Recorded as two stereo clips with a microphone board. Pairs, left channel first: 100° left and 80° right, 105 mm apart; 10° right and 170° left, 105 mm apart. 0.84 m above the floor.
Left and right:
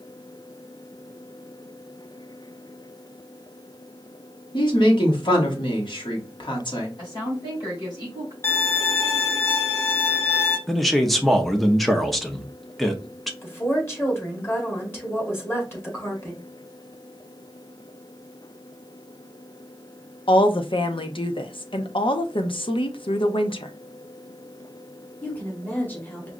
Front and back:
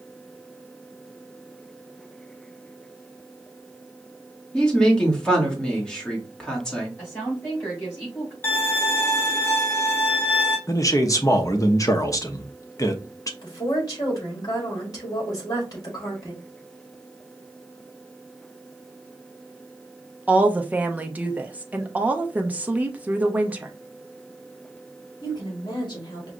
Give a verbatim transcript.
He's making fun of me, shrieked Patsy. A sound thinker gives equal... And a shade smaller than Charleston. It... The four children got on to what was left of the carpet. All the family do this, and all of them sleep through the winter. You can imagine how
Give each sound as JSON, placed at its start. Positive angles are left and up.
{"t": 4.5, "sound": "a woman speaking", "azimuth_deg": 70, "distance_m": 1.7}
{"t": 7.0, "sound": "a woman speaking", "azimuth_deg": 55, "distance_m": 3.0}
{"t": 8.4, "sound": "a violin", "azimuth_deg": 50, "distance_m": 1.3}
{"t": 10.7, "sound": "a man speaking", "azimuth_deg": 15, "distance_m": 0.8}
{"t": 13.4, "sound": "a woman speaking", "azimuth_deg": 35, "distance_m": 2.0}
{"t": 20.3, "sound": "a woman speaking", "azimuth_deg": 100, "distance_m": 0.7}
{"t": 25.2, "sound": "a woman speaking", "azimuth_deg": 30, "distance_m": 1.6}